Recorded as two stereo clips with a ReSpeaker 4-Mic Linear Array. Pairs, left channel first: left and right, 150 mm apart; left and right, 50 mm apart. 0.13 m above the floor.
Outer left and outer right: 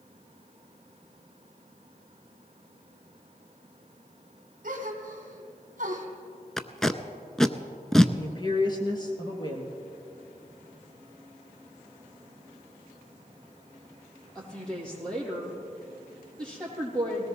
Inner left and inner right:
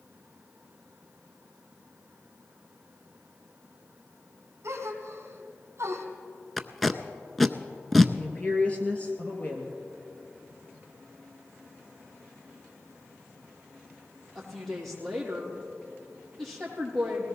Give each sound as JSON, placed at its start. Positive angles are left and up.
{"t": 4.6, "sound": "a gasp", "side_deg": -60, "distance_m": 1.9}
{"t": 6.6, "sound": "tape being pulled", "side_deg": 5, "distance_m": 0.6}
{"t": 8.2, "sound": "a woman speaking", "side_deg": 30, "distance_m": 2.5}
{"t": 14.3, "sound": "a woman speaking", "side_deg": 5, "distance_m": 4.5}